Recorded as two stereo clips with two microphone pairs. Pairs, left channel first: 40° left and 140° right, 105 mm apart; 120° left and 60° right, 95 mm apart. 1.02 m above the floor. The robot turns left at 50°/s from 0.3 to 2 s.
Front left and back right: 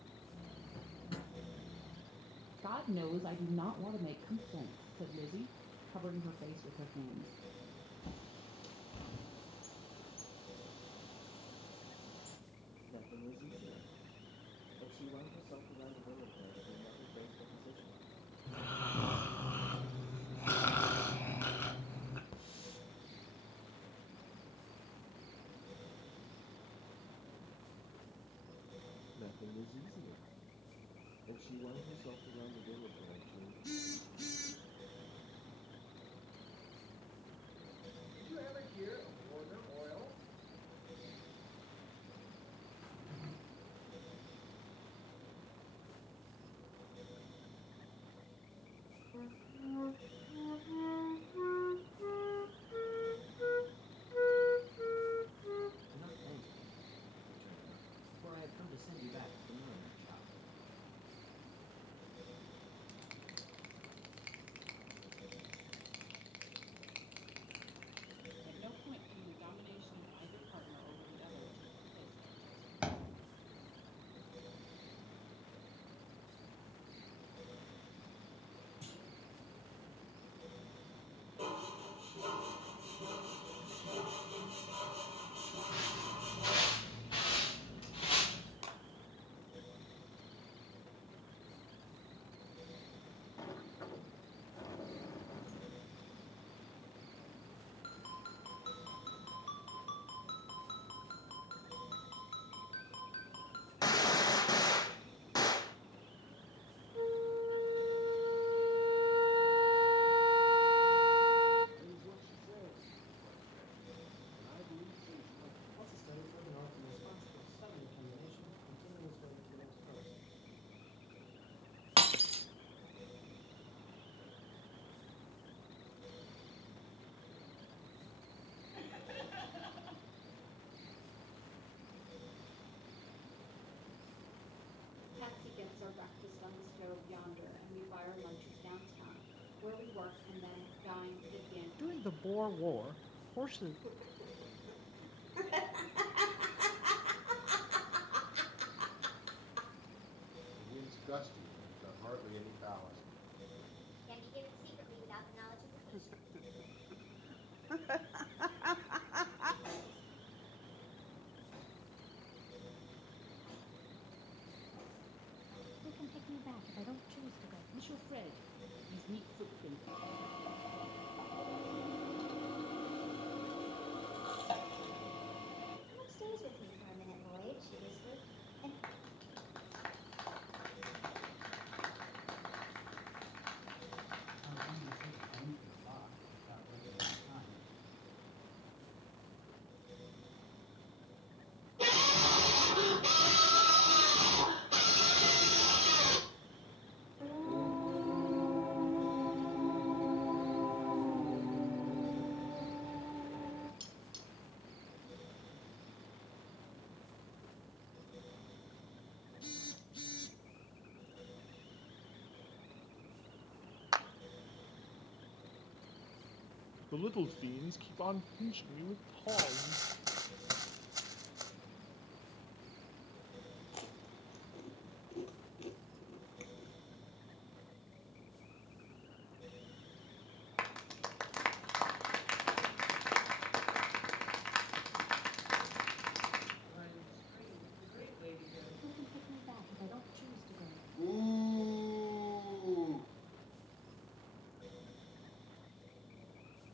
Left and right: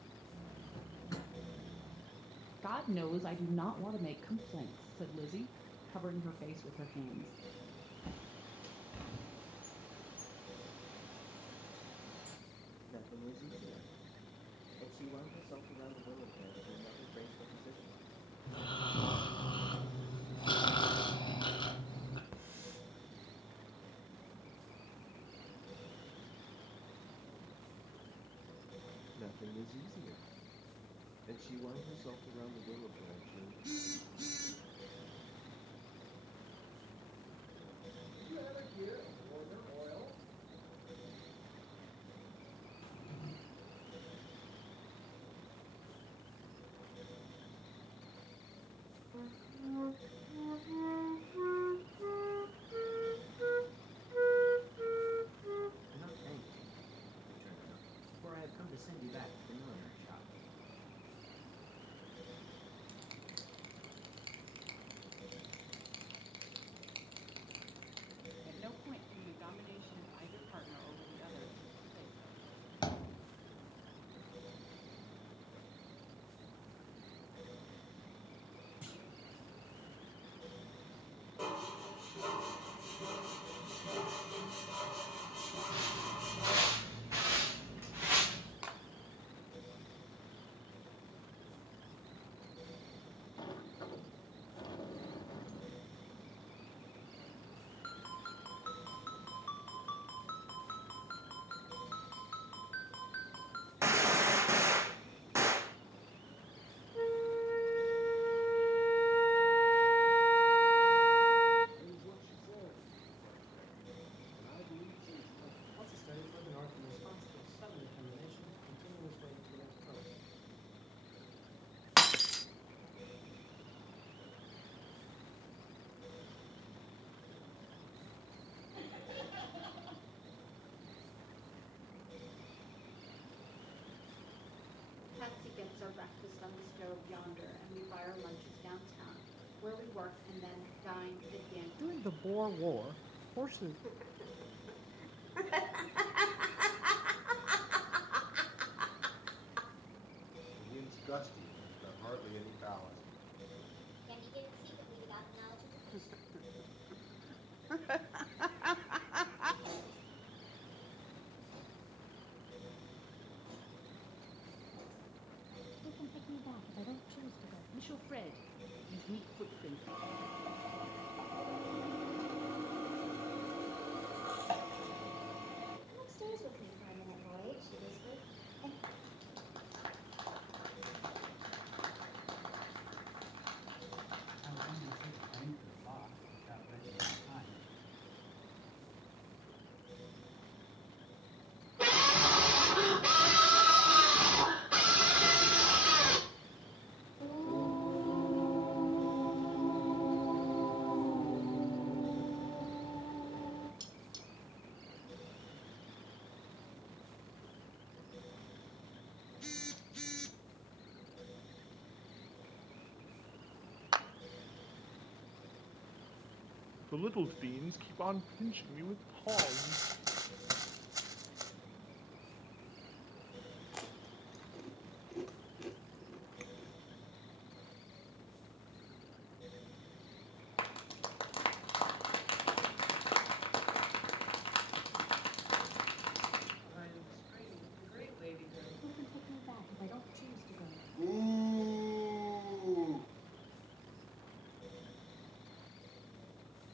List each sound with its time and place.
0.8 s a drawer: 90° left, 3 m; by 1.3 s 60° left, 3 m
2.6 s a woman speaking: 155° right, 1.1 m
8.0 s a bird: 15° left, 1.9 m
12.9 s a man speaking: 65° left, 1.1 m
18.5 s snoring: 110° left, 1.7 m
22.3 s a hiss: 10° left, 2 m
29.1 s a man speaking: 35° left, 1.1 m
33.6 s a phone buzzing: 15° right, 4.5 m
38.1 s a woman speaking: 55° right, 3 m
42.8 s a drawer: 145° left, 1.0 m
49.1 s a flute: 15° right, 0.5 m
55.9 s a man speaking: 115° right, 1.5 m
62.9 s a finger snap: 65° right, 1.2 m
68.5 s a woman speaking: 125° right, 2 m
72.8 s a thud: 145° left, 1.3 m
78.8 s a clunk: 135° right, 4.5 m
81.4 s dishes clattering: 150° right, 4 m
85.7 s footsteps: 20° right, 4.5 m; by 88.5 s 15° left, 4 m
88.6 s a clap: 135° right, 1.8 m
93.4 s a sliding door: 95° left, 0.6 m
97.8 s a ringtone: 50° left, 2.5 m
103.8 s a gunshot: 5° right, 1.0 m
107.0 s a flute: 170° right, 0.7 m
111.8 s a man speaking: 165° left, 1.7 m
115.8 s a man speaking: 30° left, 2.5 m
122.0 s breaking glass: 150° right, 0.5 m
128.7 s laughter: 35° right, 5.5 m
135.2 s a woman speaking: 135° right, 4 m
141.8 s a man speaking: 40° right, 0.6 m
143.8 s laughter: 135° right, 3 m
150.6 s a man speaking: straight behind, 3 m
154.1 s a woman speaking: 35° right, 4 m
155.9 s laughter: 125° right, 0.6 m
159.6 s cutlery clinking: 35° right, 4 m
165.8 s a woman speaking: 140° left, 1.4 m
167.7 s a woman speaking: 160° right, 1.1 m
169.9 s a drill: 5° left, 3 m
175.9 s a woman speaking: 10° right, 4.5 m
178.8 s a clap: 40° right, 2.5 m
184.4 s a man speaking: 140° right, 5 m
187.0 s a camera shutter: 5° right, 3.5 m
191.8 s a scream: 135° right, 3.5 m
197.2 s singing: 150° left, 2.5 m
203.8 s cutlery clinking: 100° right, 3 m
209.4 s a phone buzzing: 40° left, 1.1 m
213.9 s a clap: 90° right, 0.6 m
216.9 s a man speaking: 15° left, 0.6 m
219.3 s crumpling: 100° right, 1.1 m
223.7 s chewing: 30° left, 1.3 m
230.6 s a clap: 120° left, 1.5 m
236.6 s a woman speaking: 30° left, 5 m
238.8 s a woman speaking: 175° left, 3 m
241.0 s a shout: straight ahead, 1.8 m